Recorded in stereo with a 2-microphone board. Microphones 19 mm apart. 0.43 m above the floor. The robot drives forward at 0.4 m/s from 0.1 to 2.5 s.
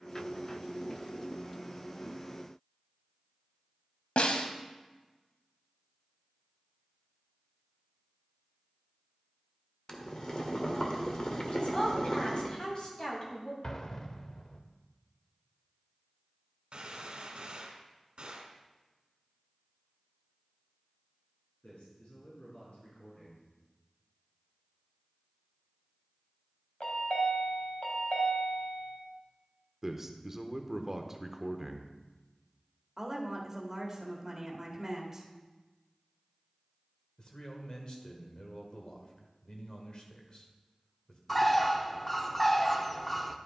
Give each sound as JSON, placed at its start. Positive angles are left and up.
{"t": 4.2, "sound": "a snare drum", "side_deg": 85, "distance_m": 0.9}
{"t": 9.9, "sound": "boiling", "side_deg": 40, "distance_m": 1.2}
{"t": 11.5, "sound": "a woman speaking", "side_deg": 50, "distance_m": 3.0}
{"t": 13.6, "sound": "an explosion", "side_deg": 35, "distance_m": 0.8}
{"t": 16.7, "sound": "a gunshot", "side_deg": -60, "distance_m": 1.5}
{"t": 21.6, "sound": "a man speaking", "side_deg": 75, "distance_m": 5.0}
{"t": 26.8, "sound": "a chime", "side_deg": 65, "distance_m": 2.0}
{"t": 29.8, "sound": "a man speaking", "side_deg": -20, "distance_m": 0.8}
{"t": 33.0, "sound": "a woman speaking", "side_deg": -20, "distance_m": 1.7}
{"t": 37.2, "sound": "a man speaking", "side_deg": 45, "distance_m": 1.7}
{"t": 41.3, "sound": "a bird", "side_deg": 10, "distance_m": 0.6}